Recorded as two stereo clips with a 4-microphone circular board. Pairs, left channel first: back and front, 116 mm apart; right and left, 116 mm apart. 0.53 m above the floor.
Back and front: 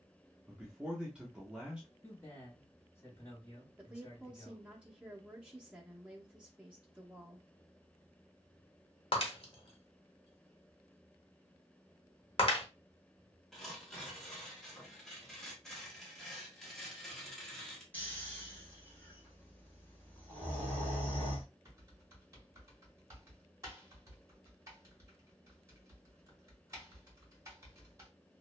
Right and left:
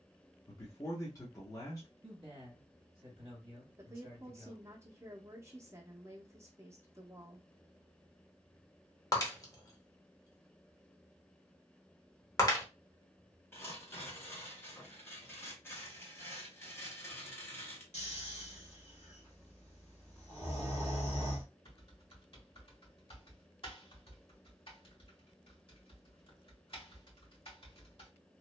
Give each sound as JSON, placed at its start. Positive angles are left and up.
{"t": 0.5, "sound": "a man speaking", "azimuth_deg": -75, "distance_m": 0.7}
{"t": 2.0, "sound": "a man speaking", "azimuth_deg": 125, "distance_m": 0.9}
{"t": 3.8, "sound": "a woman speaking", "azimuth_deg": 65, "distance_m": 0.7}
{"t": 9.1, "sound": "breaking glass", "azimuth_deg": -150, "distance_m": 0.9}
{"t": 13.5, "sound": "tearing paper", "azimuth_deg": -105, "distance_m": 1.1}
{"t": 17.9, "sound": "snoring", "azimuth_deg": -105, "distance_m": 1.3}
{"t": 21.6, "sound": "typing on a keyboard", "azimuth_deg": -60, "distance_m": 1.7}